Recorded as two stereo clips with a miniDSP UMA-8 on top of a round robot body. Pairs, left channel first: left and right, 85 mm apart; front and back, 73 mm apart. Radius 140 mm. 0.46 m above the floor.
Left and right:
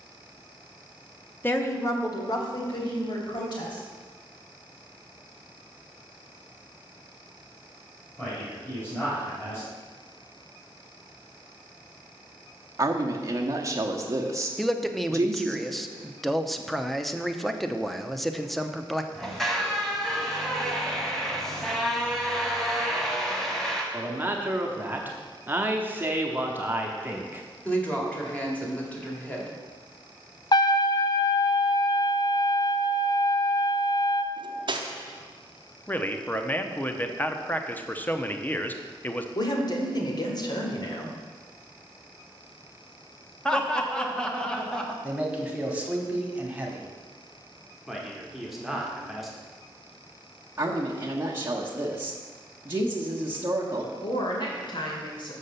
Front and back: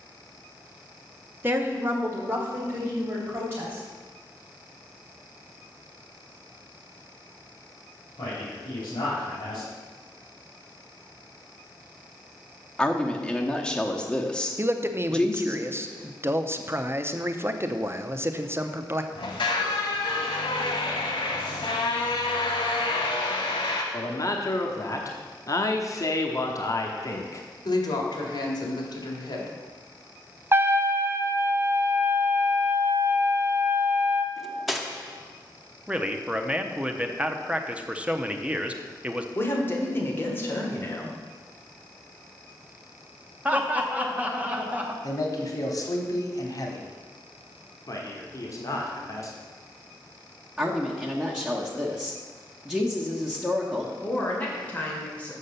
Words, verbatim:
There he grumbled a roughly good-humored protest. Why, he is not, now has he? Argument in a nutshell is this. He looked at me with Jesus. a curious, dull surprise and reflected a while as if in some perplexity. For the matter of that, I say what I think. Lily dropped her hands and lifted her head. Really, for a man who had been out of practice for so many years, it was... We haven't done anything against her, you know. They make you feel sleepy and heavy. My dear, he is not, has he? Argument in a nutshell is this. Jesus is historical. Or necktie music.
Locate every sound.
1.4 s a woman speaking: 140° left, 1.0 m; by 3.8 s 120° left, 3.5 m
8.2 s a man speaking: 30° left, 3.5 m
12.8 s a woman speaking: 75° right, 1.0 m
14.6 s a man speaking: straight behind, 0.7 m
19.1 s a squeak: 5° left, 0.9 m
23.9 s a man speaking: 30° right, 1.0 m
27.6 s a woman speaking: 15° left, 2 m
30.5 s a trumpet: 120° left, 0.7 m
34.4 s cutlery clinking: 95° right, 0.9 m
35.9 s a man speaking: 130° left, 0.9 m
39.4 s a man speaking: 60° left, 1.7 m
43.5 s laughter: 155° left, 1.4 m
45.0 s a man speaking: 20° right, 1.8 m
47.9 s a man speaking: 5° right, 1.7 m
50.6 s a woman speaking: 110° right, 1.3 m
54.0 s a woman speaking: 70° left, 2.5 m